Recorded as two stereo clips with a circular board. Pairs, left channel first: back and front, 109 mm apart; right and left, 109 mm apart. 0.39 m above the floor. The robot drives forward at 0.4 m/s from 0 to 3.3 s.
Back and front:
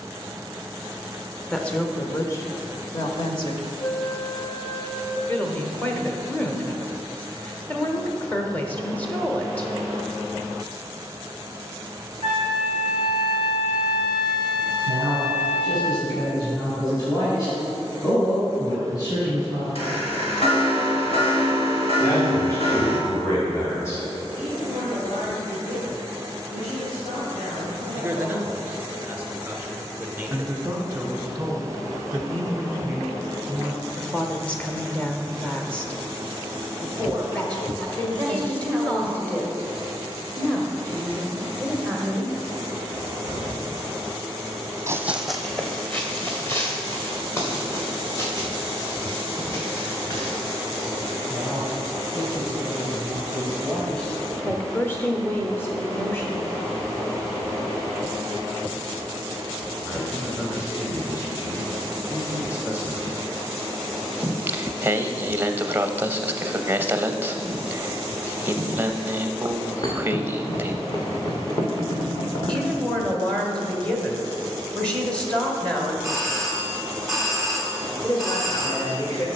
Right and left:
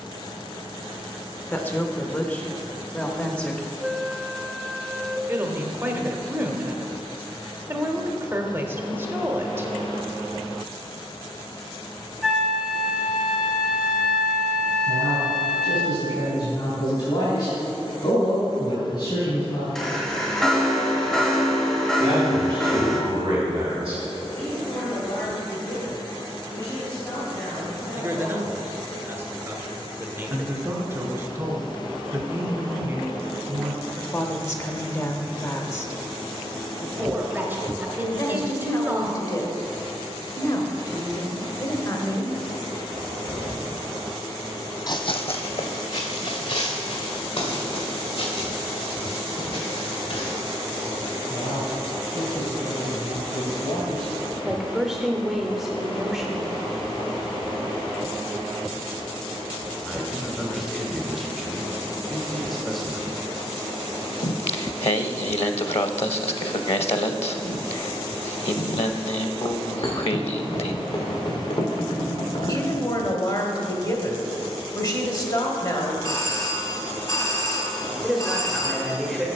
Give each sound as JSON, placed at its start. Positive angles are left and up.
{"t": 1.5, "sound": "a woman speaking", "azimuth_deg": -110, "distance_m": 0.8}
{"t": 3.8, "sound": "a flute", "azimuth_deg": 165, "distance_m": 0.5}
{"t": 5.3, "sound": "a woman speaking", "azimuth_deg": 125, "distance_m": 1.0}
{"t": 12.2, "sound": "a flute", "azimuth_deg": 180, "distance_m": 2.0}
{"t": 14.9, "sound": "a man speaking", "azimuth_deg": -125, "distance_m": 3.5}
{"t": 19.8, "sound": "a chime", "azimuth_deg": -175, "distance_m": 2.0}
{"t": 22.0, "sound": "a man speaking", "azimuth_deg": 125, "distance_m": 3.0}
{"t": 24.4, "sound": "a woman speaking", "azimuth_deg": -145, "distance_m": 2.0}
{"t": 28.0, "sound": "a man speaking", "azimuth_deg": 55, "distance_m": 1.0}
{"t": 30.3, "sound": "a man speaking", "azimuth_deg": 75, "distance_m": 1.1}
{"t": 34.0, "sound": "a woman speaking", "azimuth_deg": -110, "distance_m": 0.9}
{"t": 36.8, "sound": "a woman speaking", "azimuth_deg": 125, "distance_m": 1.4}
{"t": 38.2, "sound": "a woman speaking", "azimuth_deg": -115, "distance_m": 1.7}
{"t": 42.9, "sound": "a cupboard door", "azimuth_deg": -140, "distance_m": 2.5}
{"t": 44.9, "sound": "running footsteps", "azimuth_deg": -55, "distance_m": 0.6}
{"t": 51.3, "sound": "a man speaking", "azimuth_deg": -95, "distance_m": 1.6}
{"t": 54.5, "sound": "a woman speaking", "azimuth_deg": 170, "distance_m": 0.8}
{"t": 59.8, "sound": "a man speaking", "azimuth_deg": -175, "distance_m": 1.3}
{"t": 64.2, "sound": "singing", "azimuth_deg": -70, "distance_m": 0.5}
{"t": 69.8, "sound": "a thud", "azimuth_deg": -130, "distance_m": 2.5}
{"t": 72.5, "sound": "a woman speaking", "azimuth_deg": -105, "distance_m": 1.5}
{"t": 76.0, "sound": "a doorbell", "azimuth_deg": -90, "distance_m": 1.9}
{"t": 78.0, "sound": "a man speaking", "azimuth_deg": 175, "distance_m": 1.1}